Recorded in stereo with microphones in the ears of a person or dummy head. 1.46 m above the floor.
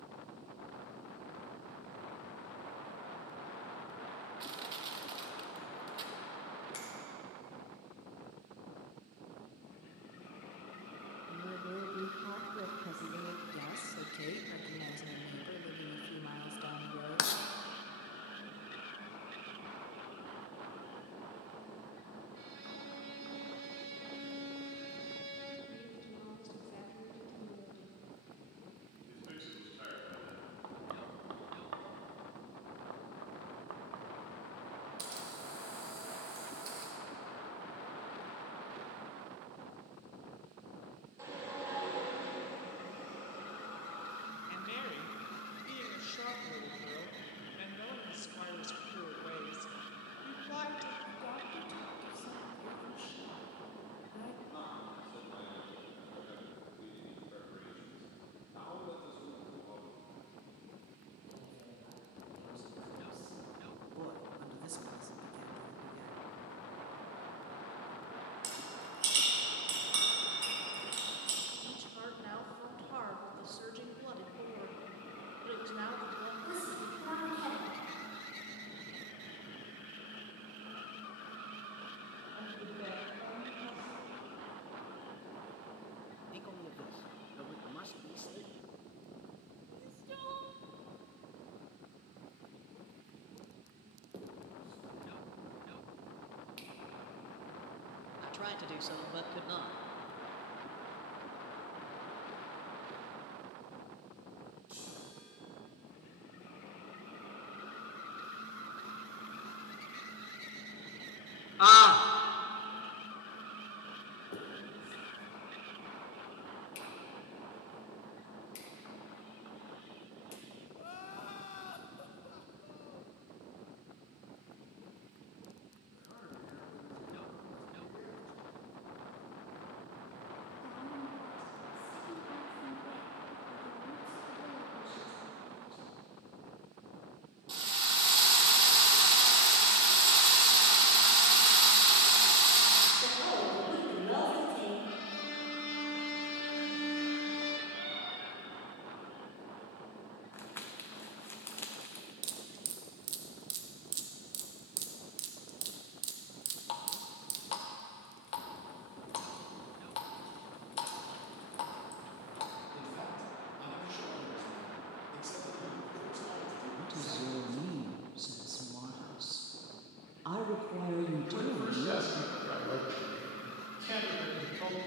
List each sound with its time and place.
4.4 s crushing: 25° right (ahead or behind), 0.7 m
6.7 s a finger snap: 25° left (ahead or behind), 0.7 m
11.3 s a woman speaking: 15° right (ahead or behind), 0.5 m
13.5 s a woman speaking: 75° left (ahead or behind), 0.8 m
17.2 s writing: 65° left (ahead or behind), 0.7 m
22.4 s a violin: 85° right, 1.1 m
25.7 s a woman speaking: 45° left (ahead or behind), 1.5 m
29.1 s a man speaking: 55° right (ahead or behind), 4.5 m
30.6 s knocking: 80° right, 0.9 m
35.0 s a camera shutter: 50° right (ahead or behind), 2.0 m
41.2 s a whoosh: 20° right (ahead or behind), 1.2 m
44.5 s a woman speaking: 40° left (ahead or behind), 1.1 m
51.1 s a woman speaking: 50° left (ahead or behind), 1.2 m
54.5 s a man speaking: 25° left (ahead or behind), 1.7 m
61.3 s a man speaking: 80° right, 4.5 m
64.0 s a man speaking: 60° right (ahead or behind), 0.8 m
68.4 s a rattle: 50° right (ahead or behind), 2 m
71.6 s a woman speaking: 50° right (ahead or behind), 1.2 m
76.4 s a woman speaking: 10° right (ahead or behind), 4 m
82.3 s a woman speaking: 30° right (ahead or behind), 1.0 m
86.3 s a man speaking: 5° left (ahead or behind), 0.6 m
89.7 s crying: 65° right (ahead or behind), 0.5 m
94.1 s a finger snap: 30° right (ahead or behind), 1.1 m
98.2 s a man speaking: 45° right (ahead or behind), 0.6 m
104.7 s a chime: 10° right (ahead or behind), 3.5 m
111.6 s a scream: 65° left (ahead or behind), 0.6 m
114.3 s a finger snap: 75° left (ahead or behind), 1.5 m
120.8 s crying: 45° left (ahead or behind), 0.5 m
125.9 s a man speaking: 65° left (ahead or behind), 1.1 m
130.6 s a woman speaking: 30° left (ahead or behind), 0.9 m
137.5 s a drill: 30° right (ahead or behind), 1.4 m
143.0 s a woman speaking: 15° left (ahead or behind), 5 m
144.9 s a violin: 75° left (ahead or behind), 2.5 m
147.7 s a cat meowing: 70° right (ahead or behind), 2 m
150.3 s crumpling: 15° left (ahead or behind), 0.7 m
152.2 s dripping: 50° right (ahead or behind), 0.7 m
156.7 s a running tap: 30° left (ahead or behind), 0.6 m
162.7 s a man speaking: 60° right (ahead or behind), 4 m
166.8 s a woman speaking: 25° right (ahead or behind), 0.8 m
171.2 s a man speaking: 15° right (ahead or behind), 3.5 m